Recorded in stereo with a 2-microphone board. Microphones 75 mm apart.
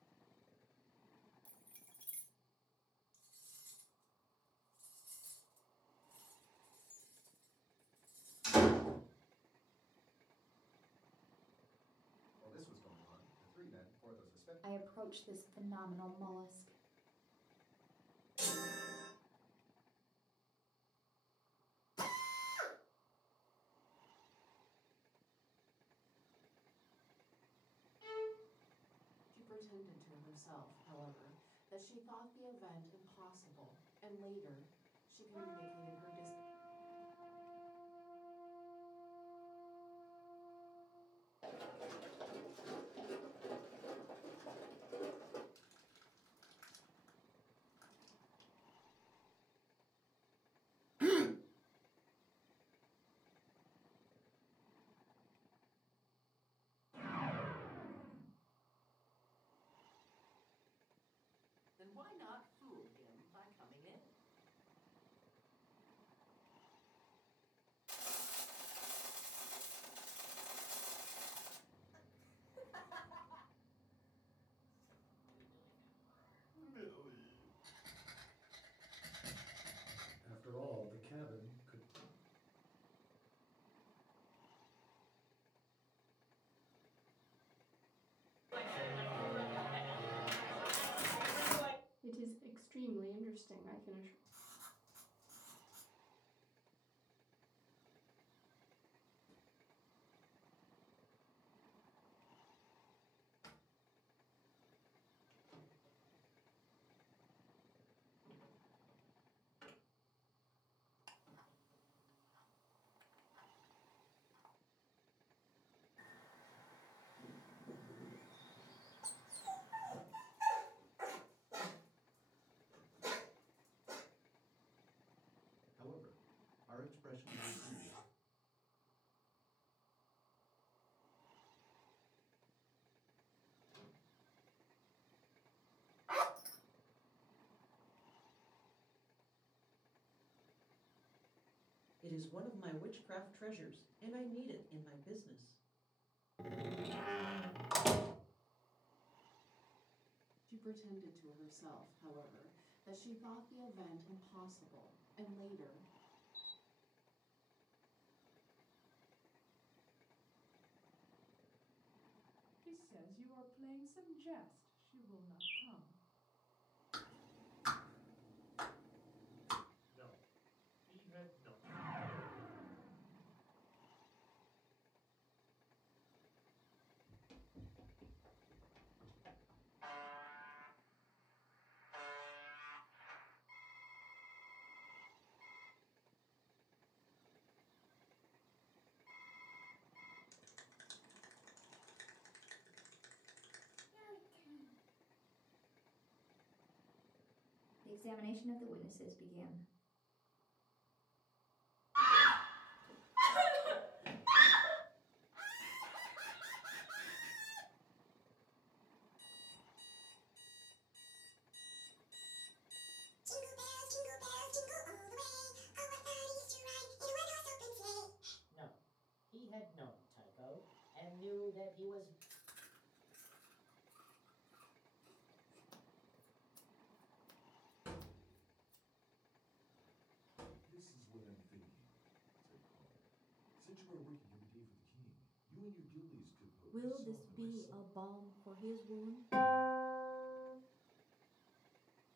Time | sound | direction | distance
1.4 | keys jangling | 20° left (ahead or behind) | 0.5 m
3.1 | cutlery clinking | 25° right (ahead or behind) | 0.9 m
8.4 | a door slam | 5° right (ahead or behind) | 2.5 m
12.4 | a man speaking | 5° left (ahead or behind) | 3 m
14.6 | a woman speaking | 70° right (ahead or behind) | 1.0 m
18.4 | a chime | 25° right (ahead or behind) | 2 m
22.0 | a drill | 70° left (ahead or behind) | 1.4 m
28.0 | a violin | 80° left | 0.6 m
29.3 | a woman speaking | 30° left (ahead or behind) | 1.4 m
35.3 | a trumpet | 40° right (ahead or behind) | 1.9 m
41.4 | running footsteps | 10° right (ahead or behind) | 2 m
45.5 | crumpling | 45° left (ahead or behind) | 1.7 m
51.0 | a gasp | 20° right (ahead or behind) | 0.5 m
56.9 | a whoosh | 5° left (ahead or behind) | 2.5 m
61.8 | a woman speaking | 35° right (ahead or behind) | 1.3 m
67.9 | frying | 20° right (ahead or behind) | 2.5 m
71.7 | laughter | 45° left (ahead or behind) | 1.6 m
77.6 | breathing | 70° right (ahead or behind) | 0.9 m
80.2 | a man speaking | centre (ahead or behind) | 0.9 m
81.9 | a microwave | 5° right (ahead or behind) | 1.3 m
88.5 | a clap | 35° right (ahead or behind) | 2.5 m
90.7 | crumpling | 35° left (ahead or behind) | 0.7 m
92.0 | a woman speaking | 40° right (ahead or behind) | 0.6 m
94.2 | writing | 45° right (ahead or behind) | 2 m
99.3 | a drawer | 45° left (ahead or behind) | 1.1 m
105.3 | a drawer | 10° left (ahead or behind) | 2 m
111.1 | ticking | 70° right (ahead or behind) | 0.8 m
116.0 | a bird | 60° left (ahead or behind) | 1.6 m
119.0 | a dog barking | 40° right (ahead or behind) | 1.4 m
125.8 | a man speaking | 40° right (ahead or behind) | 2.5 m
127.3 | a zipper | 30° left (ahead or behind) | 0.8 m
133.7 | a microwave | 55° left (ahead or behind) | 1.6 m
136.1 | a zipper | 10° right (ahead or behind) | 1.2 m
142.0 | a woman speaking | 15° left (ahead or behind) | 1.5 m
146.4 | a door slam | centre (ahead or behind) | 0.6 m
150.5 | a woman speaking | 45° right (ahead or behind) | 2 m
156.3 | a camera shutter | 40° right (ahead or behind) | 3 m
162.7 | a woman speaking | 20° right (ahead or behind) | 0.9 m
165.4 | a bird | 5° right (ahead or behind) | 0.5 m
166.9 | a clap | 5° right (ahead or behind) | 2.5 m
169.9 | a man speaking | 15° right (ahead or behind) | 1.7 m
171.6 | a whoosh | 35° right (ahead or behind) | 0.7 m
177.1 | running footsteps | 15° right (ahead or behind) | 2 m
179.8 | a buzzer | 10° right (ahead or behind) | 2.5 m
183.5 | typing on a keyboard | 10° right (ahead or behind) | 2.0 m
190.3 | a finger snap | 45° left (ahead or behind) | 0.8 m
193.9 | a child speaking | 15° left (ahead or behind) | 2.5 m
197.8 | a woman speaking | 25° left (ahead or behind) | 2.5 m
201.9 | a scream | 30° right (ahead or behind) | 1.3 m
205.3 | laughter | 65° right (ahead or behind) | 0.9 m
209.2 | an alarm clock | 50° left (ahead or behind) | 1.6 m
213.2 | singing | 5° left (ahead or behind) | 1.6 m
218.5 | a man speaking | 85° left | 1.6 m
222.2 | chewing | 25° right (ahead or behind) | 2 m
225.7 | scissors | 70° left (ahead or behind) | 0.8 m
227.8 | a thud | 30° right (ahead or behind) | 2.5 m
230.7 | a man speaking | 20° right (ahead or behind) | 2 m
236.7 | a woman speaking | 50° right (ahead or behind) | 0.5 m
239.3 | a guitar | 15° left (ahead or behind) | 2 m